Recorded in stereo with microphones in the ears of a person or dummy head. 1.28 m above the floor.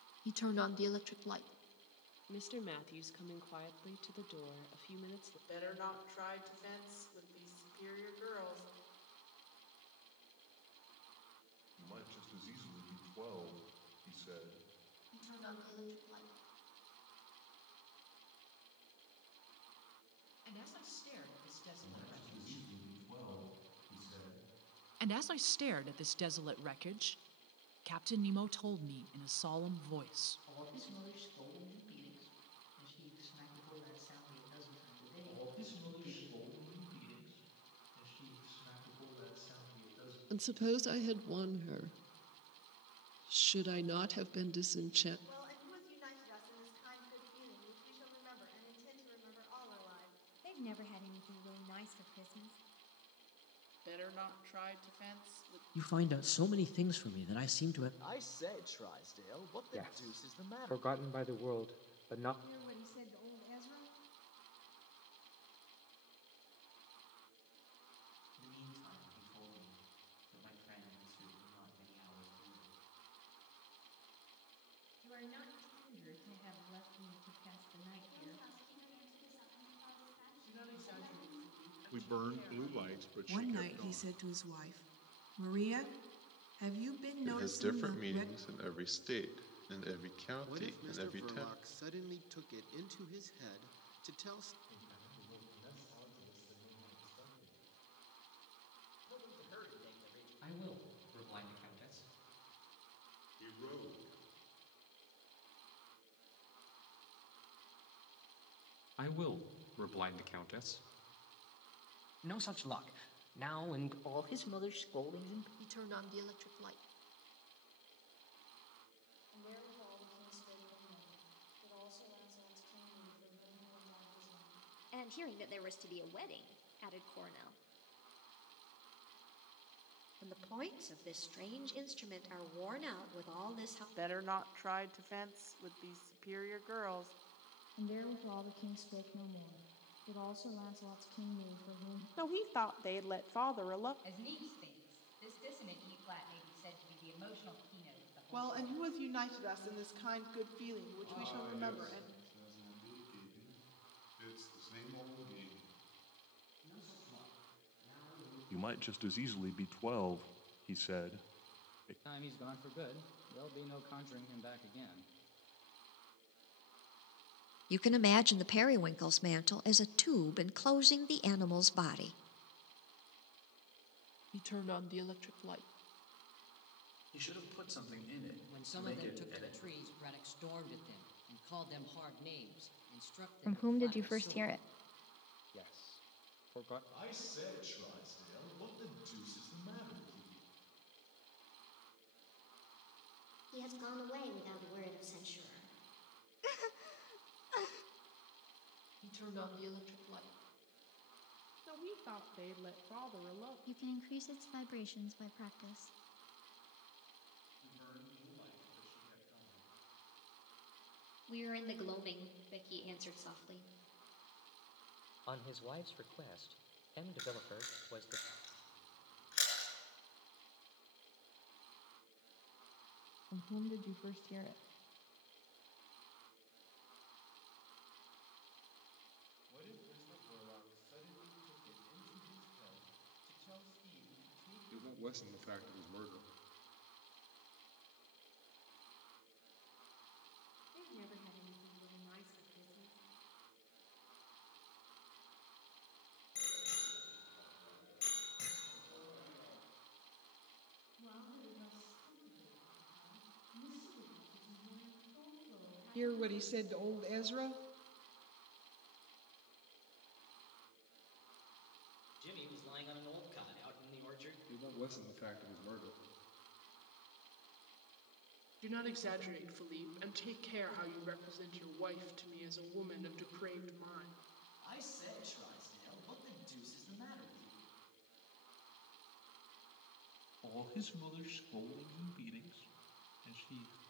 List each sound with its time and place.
0.2 s a woman speaking: 85° left, 1.2 m
2.3 s a woman speaking: 40° left (ahead or behind), 1.2 m
5.5 s a woman speaking: 65° left (ahead or behind), 4 m
11.8 s a man speaking: 10° right (ahead or behind), 4.5 m
15.1 s a woman speaking: 85° left, 8 m
20.4 s a woman speaking: 85° left, 5.5 m
21.8 s a man speaking: 60° left (ahead or behind), 9 m
25.0 s a woman speaking: 75° right (ahead or behind), 0.6 m
30.5 s a man speaking: 65° left (ahead or behind), 8.5 m
35.3 s a man speaking: 80° left, 8.5 m
40.3 s a woman speaking: 30° right (ahead or behind), 0.8 m
45.3 s a woman speaking: 70° left (ahead or behind), 5 m
50.4 s a woman speaking: 35° left (ahead or behind), 1.8 m
53.9 s a woman speaking: 40° right (ahead or behind), 1.7 m
55.8 s a man speaking: 85° left, 0.7 m
58.0 s a man speaking: 15° left (ahead or behind), 0.8 m
59.7 s a man speaking: 5° left (ahead or behind), 0.7 m
62.4 s a woman speaking: 80° left, 2 m
68.4 s a man speaking: 50° left (ahead or behind), 9 m
75.0 s a woman speaking: 20° left (ahead or behind), 8 m
78.1 s a woman speaking: 70° left (ahead or behind), 8.5 m
80.5 s a woman speaking: 60° left (ahead or behind), 5 m
81.9 s a man speaking: 70° right (ahead or behind), 1.3 m
83.3 s a woman speaking: 75° right (ahead or behind), 1.5 m
87.2 s a man speaking: 5° left (ahead or behind), 1.7 m
90.5 s a man speaking: 60° right (ahead or behind), 1.1 m
94.7 s a man speaking: 85° left, 5.5 m
99.1 s a man speaking: 65° left (ahead or behind), 5 m
100.4 s a man speaking: 65° left (ahead or behind), 9 m
103.4 s a man speaking: 75° left (ahead or behind), 5 m
109.0 s a man speaking: 80° left, 1.6 m
112.2 s a man speaking: centre (ahead or behind), 1.0 m
114.0 s a man speaking: 25° left (ahead or behind), 0.9 m
115.6 s a woman speaking: 65° right (ahead or behind), 1.1 m
119.3 s a woman speaking: 75° left (ahead or behind), 5.5 m
124.9 s a woman speaking: 40° left (ahead or behind), 1.2 m
130.2 s a woman speaking: centre (ahead or behind), 2.5 m
134.0 s a woman speaking: 25° right (ahead or behind), 0.5 m
137.8 s a woman speaking: 90° left, 1.6 m
142.2 s a woman speaking: 10° left (ahead or behind), 0.7 m
144.0 s a woman speaking: 20° left (ahead or behind), 8 m
148.3 s a woman speaking: 25° right (ahead or behind), 3 m
151.0 s a man speaking: 60° left (ahead or behind), 9 m
156.6 s a man speaking: 35° left (ahead or behind), 9 m
158.5 s a man speaking: 20° left (ahead or behind), 0.8 m
162.1 s a man speaking: 25° left (ahead or behind), 1.4 m
167.7 s a woman speaking: 70° left (ahead or behind), 0.6 m
174.3 s a woman speaking: 40° left (ahead or behind), 0.7 m
177.1 s a man speaking: 85° left, 4 m
178.5 s a man speaking: 60° left (ahead or behind), 2 m
183.4 s a woman speaking: 20° left (ahead or behind), 0.6 m
185.5 s a man speaking: 35° left (ahead or behind), 1.3 m
186.9 s a man speaking: 70° left (ahead or behind), 6 m
193.5 s a woman speaking: 50° left (ahead or behind), 4.5 m
196.4 s a gasp: 50° left (ahead or behind), 0.5 m
199.0 s a woman speaking: 60° left (ahead or behind), 5.5 m
201.7 s a woman speaking: 5° right (ahead or behind), 1.7 m
203.7 s a woman speaking: 65° left (ahead or behind), 0.8 m
207.6 s a man speaking: 80° left, 9 m
211.3 s a woman speaking: 45° left (ahead or behind), 3.5 m
215.3 s a man speaking: 20° left (ahead or behind), 1.0 m
217.2 s a camera shutter: 65° left (ahead or behind), 8 m
223.3 s a woman speaking: 40° left (ahead or behind), 0.9 m
229.5 s a man speaking: 10° left (ahead or behind), 7 m
234.7 s a man speaking: 50° right (ahead or behind), 2 m
240.7 s a woman speaking: 70° left (ahead or behind), 4.5 m
246.3 s a bicycle bell: 50° left (ahead or behind), 5 m
251.0 s a woman speaking: 75° left (ahead or behind), 8.5 m
255.9 s a woman speaking: 25° right (ahead or behind), 1.9 m
262.2 s a man speaking: 70° left (ahead or behind), 5 m
264.5 s a man speaking: 65° left (ahead or behind), 2.5 m
268.6 s a woman speaking: 55° right (ahead or behind), 2.5 m
274.6 s a man speaking: 85° left, 8 m
280.4 s a man speaking: 40° left (ahead or behind), 2 m